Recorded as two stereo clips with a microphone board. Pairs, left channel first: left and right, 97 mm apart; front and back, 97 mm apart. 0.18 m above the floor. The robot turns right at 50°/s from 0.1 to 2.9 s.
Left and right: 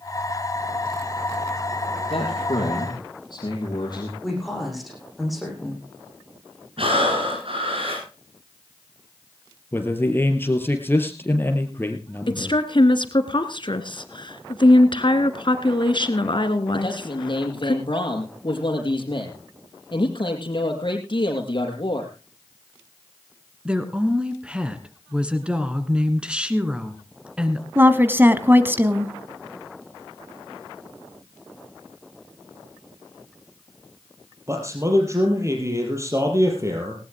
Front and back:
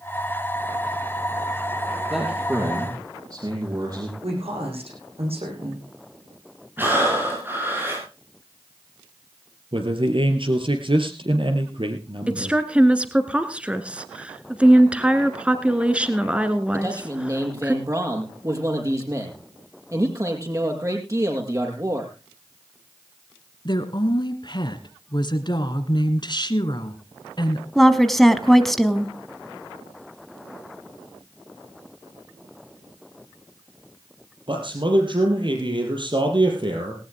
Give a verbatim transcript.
That friend saying the words. We paused, uncertain. Whether the angels exist in any great number. It struck him as preposterous that the entire population of Edelweiss... A Dutchman named Van Braam was one of these men, and he claimed to know a great deal of the art of war. Their only pet was a dog named Shiro, and... Lawford sat quite still. But some other German aviators saw the affair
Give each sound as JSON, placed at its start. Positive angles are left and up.
{"t": 2.1, "sound": "a man speaking", "azimuth_deg": 95, "distance_m": 5.5}
{"t": 4.2, "sound": "a woman speaking", "azimuth_deg": 180, "distance_m": 8.5}
{"t": 6.8, "sound": "breathing", "azimuth_deg": -110, "distance_m": 8.0}
{"t": 9.7, "sound": "a man speaking", "azimuth_deg": 155, "distance_m": 3.0}
{"t": 12.3, "sound": "a woman speaking", "azimuth_deg": 105, "distance_m": 1.8}
{"t": 16.7, "sound": "a man speaking", "azimuth_deg": 125, "distance_m": 5.0}
{"t": 23.6, "sound": "a woman speaking", "azimuth_deg": -15, "distance_m": 1.8}
{"t": 27.8, "sound": "a woman speaking", "azimuth_deg": -85, "distance_m": 1.1}
{"t": 34.5, "sound": "a man speaking", "azimuth_deg": -150, "distance_m": 4.0}